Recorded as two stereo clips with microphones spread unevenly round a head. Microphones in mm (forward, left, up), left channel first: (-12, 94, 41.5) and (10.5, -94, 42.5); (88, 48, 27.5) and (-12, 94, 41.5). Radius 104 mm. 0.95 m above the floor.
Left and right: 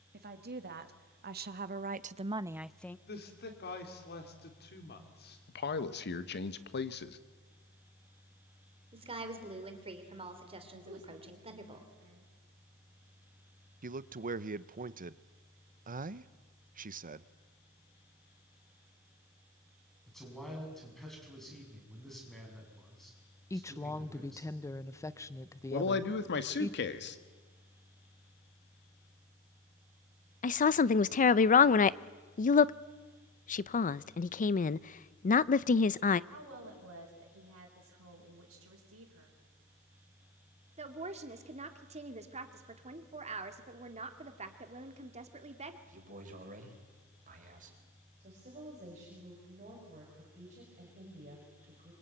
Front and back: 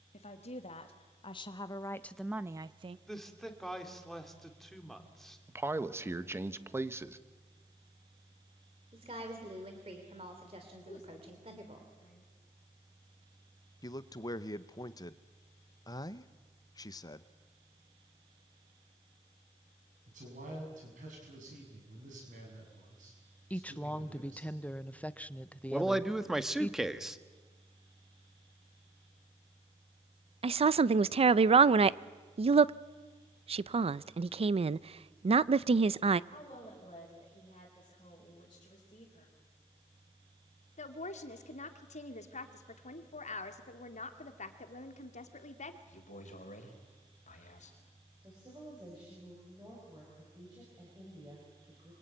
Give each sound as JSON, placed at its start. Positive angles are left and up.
{"t": 0.1, "sound": "a woman speaking", "azimuth_deg": -50, "distance_m": 2.0}
{"t": 3.1, "sound": "a man speaking", "azimuth_deg": 60, "distance_m": 3.5}
{"t": 5.5, "sound": "a man speaking", "azimuth_deg": 85, "distance_m": 1.3}
{"t": 8.9, "sound": "a woman speaking", "azimuth_deg": -145, "distance_m": 3.0}
{"t": 10.8, "sound": "a woman speaking", "azimuth_deg": -75, "distance_m": 4.5}
{"t": 13.8, "sound": "a man speaking", "azimuth_deg": -60, "distance_m": 0.8}
{"t": 20.1, "sound": "a man speaking", "azimuth_deg": -175, "distance_m": 7.0}
{"t": 23.5, "sound": "a woman speaking", "azimuth_deg": 35, "distance_m": 0.9}
{"t": 25.7, "sound": "a man speaking", "azimuth_deg": 65, "distance_m": 1.5}
{"t": 30.4, "sound": "a woman speaking", "azimuth_deg": 135, "distance_m": 0.6}
{"t": 36.3, "sound": "a woman speaking", "azimuth_deg": -85, "distance_m": 5.0}
{"t": 40.8, "sound": "a woman speaking", "azimuth_deg": -25, "distance_m": 2.0}
{"t": 45.9, "sound": "a man speaking", "azimuth_deg": -35, "distance_m": 4.5}
{"t": 48.2, "sound": "a woman speaking", "azimuth_deg": -135, "distance_m": 6.5}